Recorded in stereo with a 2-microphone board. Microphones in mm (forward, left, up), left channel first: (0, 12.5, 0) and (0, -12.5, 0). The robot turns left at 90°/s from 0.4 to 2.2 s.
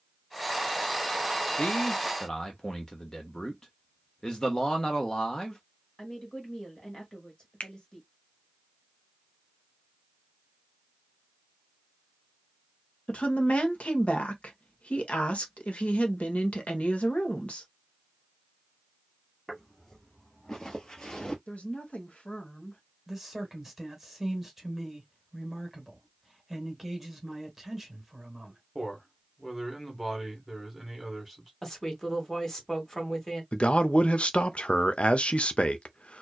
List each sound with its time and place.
1.6 s a man speaking: 90° left, 1.0 m; by 5.6 s 35° left, 1.0 m
6.0 s a woman speaking: 35° left (ahead or behind), 2.5 m
7.6 s a finger snap: 50° left (ahead or behind), 0.6 m
13.1 s a woman speaking: 65° left (ahead or behind), 1.4 m
19.5 s footsteps: 10° left (ahead or behind), 2 m; by 21.4 s 35° left (ahead or behind), 2.0 m
21.5 s a woman speaking: 70° left (ahead or behind), 1.5 m
23.1 s a man speaking: 5° right (ahead or behind), 2.5 m
28.8 s a man speaking: centre (ahead or behind), 2 m
31.6 s a woman speaking: 15° left (ahead or behind), 2.5 m
33.5 s a man speaking: 55° left (ahead or behind), 0.7 m